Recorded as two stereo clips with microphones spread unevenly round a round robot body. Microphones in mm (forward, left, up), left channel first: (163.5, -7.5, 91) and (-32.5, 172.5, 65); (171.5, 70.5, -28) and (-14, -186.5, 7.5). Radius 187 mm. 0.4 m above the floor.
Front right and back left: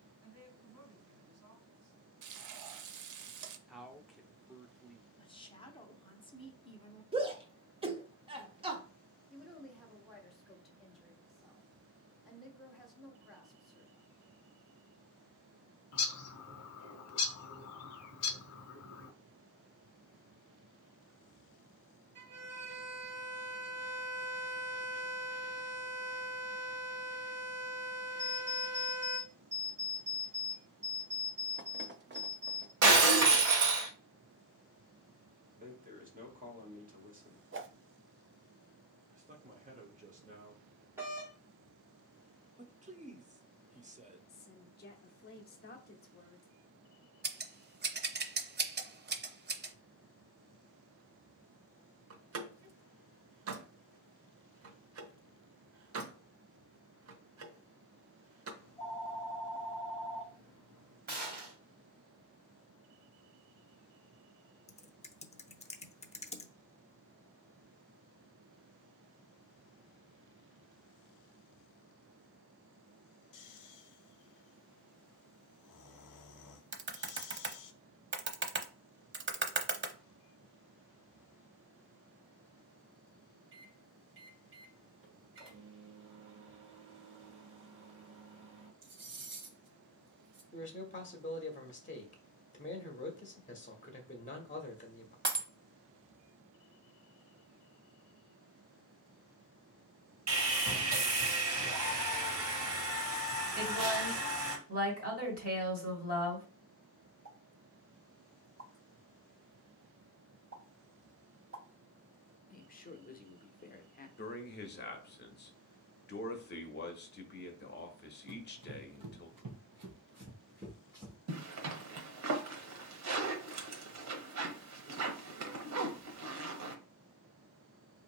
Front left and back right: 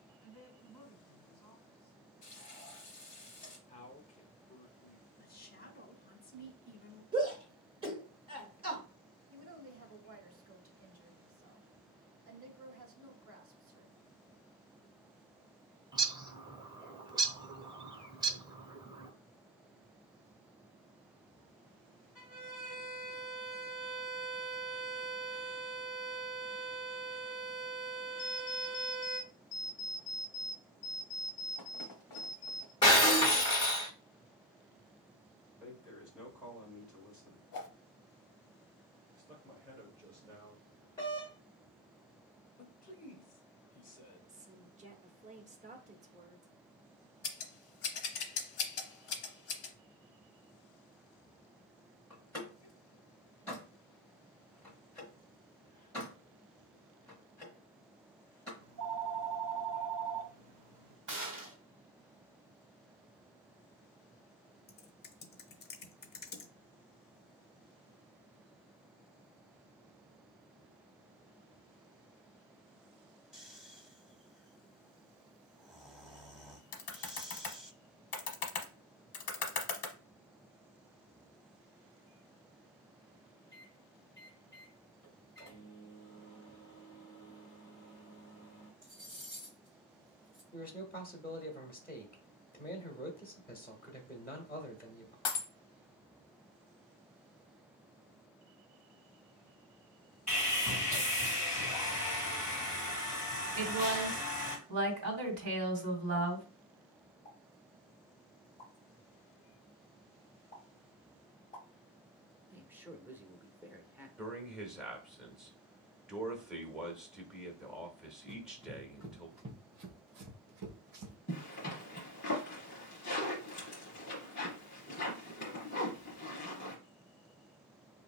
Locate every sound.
0.2 s a woman speaking: 135° left, 2.5 m
2.2 s frying: 125° left, 0.5 m
3.7 s a man speaking: 60° left, 0.8 m
5.2 s a woman speaking: 30° left, 1.2 m
7.1 s a shout: 165° left, 0.9 m
9.3 s a woman speaking: 140° right, 1.0 m
15.9 s a bird: 45° right, 1.0 m
22.1 s a violin: 150° left, 2 m
28.2 s an alarm clock: 90° left, 0.8 m
32.8 s breaking glass: 135° left, 1.8 m
35.6 s a man speaking: 140° left, 1.7 m
37.5 s a whoosh: 90° left, 0.6 m
39.1 s a man speaking: 150° left, 0.9 m
41.0 s a doorbell: 95° left, 1.6 m
42.6 s a man speaking: 95° left, 1.0 m
44.3 s a woman speaking: 65° right, 0.9 m
47.2 s scissors: 80° left, 0.7 m
52.1 s a door slam: 135° left, 1.0 m
58.6 s a phone ringing: 135° right, 0.7 m
61.1 s a gunshot: 175° left, 1.8 m
64.7 s typing on a keyboard: 25° left, 0.7 m
73.3 s snoring: 35° right, 0.6 m
76.7 s typing on a keyboard: 85° left, 0.8 m
83.5 s a microwave: 130° left, 1.6 m
88.8 s cutlery clinking: 165° left, 1.5 m
90.5 s a man speaking: 5° right, 1.0 m
95.2 s breaking glass: 85° left, 0.9 m
100.3 s sawing: 140° left, 2.5 m
103.6 s a woman speaking: 170° right, 1.7 m
107.2 s a pop: 115° left, 1.3 m
112.5 s a man speaking: 35° right, 0.8 m
114.2 s a man speaking: 30° right, 1.0 m
118.3 s running footsteps: 125° left, 1.0 m; by 121.2 s 135° right, 1.3 m
121.3 s a zipper: 120° left, 1.0 m